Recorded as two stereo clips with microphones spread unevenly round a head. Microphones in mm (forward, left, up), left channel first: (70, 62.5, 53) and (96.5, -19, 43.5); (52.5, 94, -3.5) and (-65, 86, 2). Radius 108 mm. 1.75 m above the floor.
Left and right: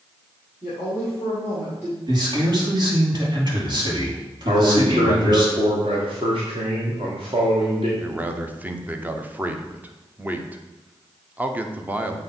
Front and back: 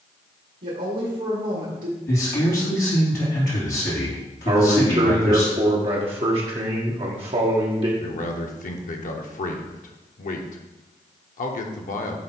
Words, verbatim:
Yet only for a moment did They scarcely seemed to enter the city, for the Our city return, rather therefore, by the first train on the following day. I rather think they got afraid of it. Wait, I'll get the vial.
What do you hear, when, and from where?
0.6 s a woman speaking: 155° right, 1.8 m
2.1 s a man speaking: 35° right, 2.5 m
4.5 s a man speaking: 135° right, 1.1 m
8.0 s a man speaking: straight ahead, 1.0 m